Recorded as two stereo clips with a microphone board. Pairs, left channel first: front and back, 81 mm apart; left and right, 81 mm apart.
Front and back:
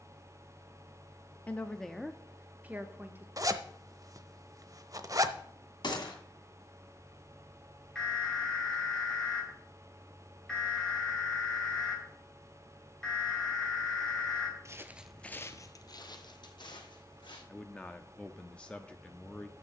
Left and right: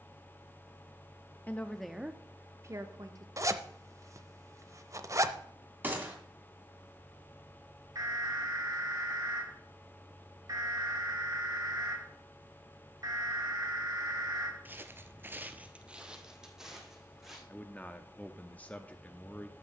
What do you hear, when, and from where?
1.5 s a woman speaking: 50° left, 0.7 m; by 3.3 s 120° right, 1.2 m
3.4 s a zipper: 140° right, 0.7 m
5.8 s a gunshot: 25° right, 2.5 m
8.0 s an alarm: 80° right, 2.5 m
14.7 s footsteps: 150° right, 0.7 m; by 17.4 s 5° right, 2.5 m
17.5 s a man speaking: 50° left, 0.6 m